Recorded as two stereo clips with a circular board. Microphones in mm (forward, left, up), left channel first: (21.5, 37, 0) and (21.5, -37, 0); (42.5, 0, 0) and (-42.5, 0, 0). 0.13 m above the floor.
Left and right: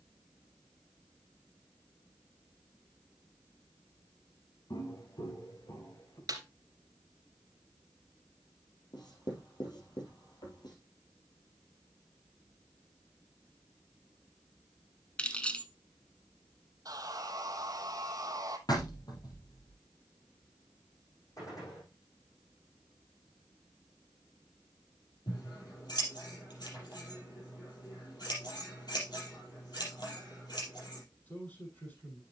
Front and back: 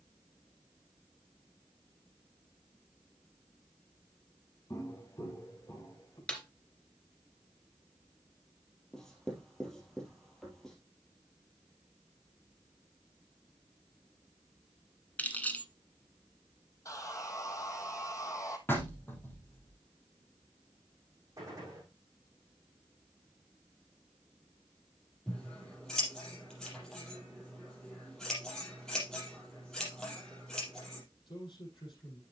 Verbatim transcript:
So Sir Tristram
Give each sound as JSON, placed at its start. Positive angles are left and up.
{"t": 4.7, "sound": "footsteps", "azimuth_deg": 55, "distance_m": 2.5}
{"t": 6.3, "sound": "a snare drum", "azimuth_deg": -75, "distance_m": 1.7}
{"t": 8.9, "sound": "writing", "azimuth_deg": 85, "distance_m": 3.5}
{"t": 15.2, "sound": "keys jangling", "azimuth_deg": 40, "distance_m": 1.0}
{"t": 16.9, "sound": "sawing", "azimuth_deg": -55, "distance_m": 1.2}
{"t": 18.7, "sound": "knocking", "azimuth_deg": 65, "distance_m": 4.5}
{"t": 21.4, "sound": "a gunshot", "azimuth_deg": 130, "distance_m": 7.5}
{"t": 25.3, "sound": "scissors", "azimuth_deg": 80, "distance_m": 4.5}
{"t": 31.3, "sound": "a man speaking", "azimuth_deg": 25, "distance_m": 5.5}